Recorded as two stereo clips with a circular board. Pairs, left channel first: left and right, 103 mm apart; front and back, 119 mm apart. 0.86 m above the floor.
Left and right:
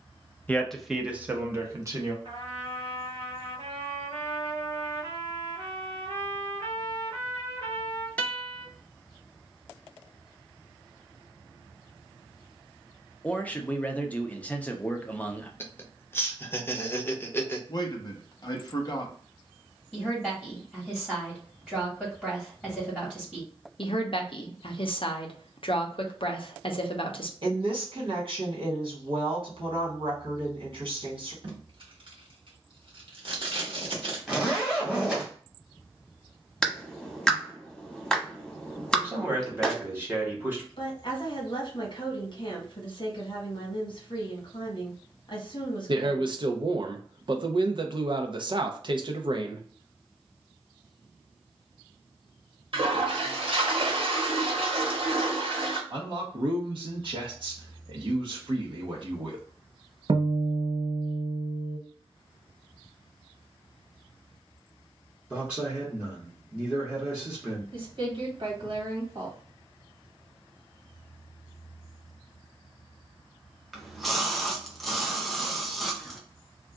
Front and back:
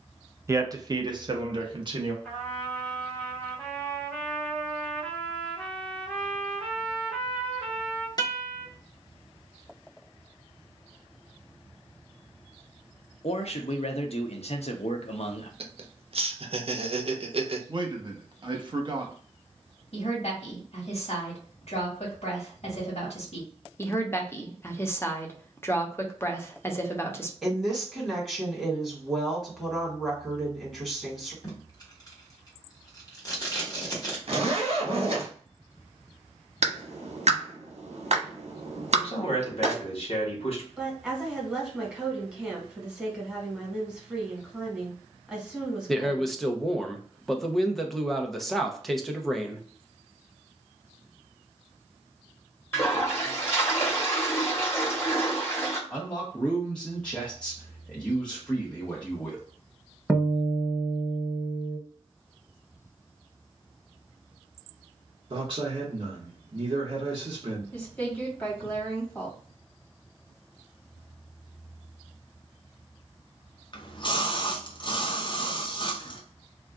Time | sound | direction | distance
0.5 | a man speaking | 150° left | 0.5 m
2.2 | a trumpet | 70° right | 1.4 m
8.2 | a guitar | 20° left | 0.9 m
13.2 | a man speaking | 15° left | 0.6 m
15.6 | laughter | 155° left | 0.6 m
17.7 | a man speaking | 135° left | 0.8 m
19.9 | a woman speaking | straight ahead | 1.3 m
23.8 | a woman speaking | 65° left | 0.7 m
27.4 | a woman speaking | 90° right | 1.6 m
31.4 | tape being pulled | 60° right | 1.1 m
34.3 | a zipper | 170° right | 1.4 m
36.6 | a clap | 175° left | 1.0 m
38.9 | a man speaking | 25° right | 1.4 m
40.8 | a woman speaking | 95° left | 1.3 m
45.9 | a man speaking | 90° right | 0.6 m
52.7 | a toilet flushing | 70° right | 1.3 m
55.9 | a man speaking | 80° right | 0.8 m
60.1 | a guitar | 85° right | 1.5 m
65.3 | a man speaking | 170° right | 0.9 m
67.7 | a woman speaking | 75° right | 1.6 m
73.7 | a splash | straight ahead | 0.6 m